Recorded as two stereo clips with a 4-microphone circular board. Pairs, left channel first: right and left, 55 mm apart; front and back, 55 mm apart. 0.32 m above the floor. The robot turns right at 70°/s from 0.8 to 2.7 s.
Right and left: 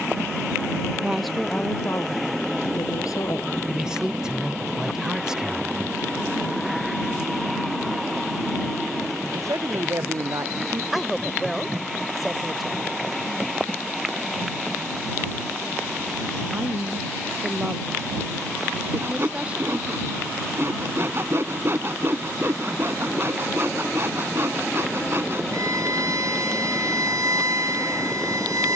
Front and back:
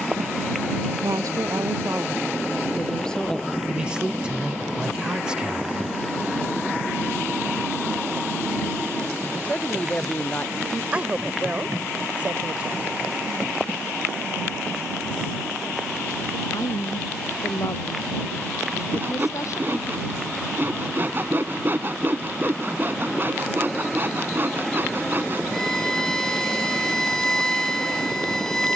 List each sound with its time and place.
1.0 s a woman speaking: 160° left; by 3.6 s 80° right
3.7 s a man speaking: 145° left
9.3 s a man speaking: 65° left
10.9 s a woman speaking: 175° left
16.5 s a woman speaking: 20° left
18.9 s sawing: 130° left
25.5 s a violin: 80° left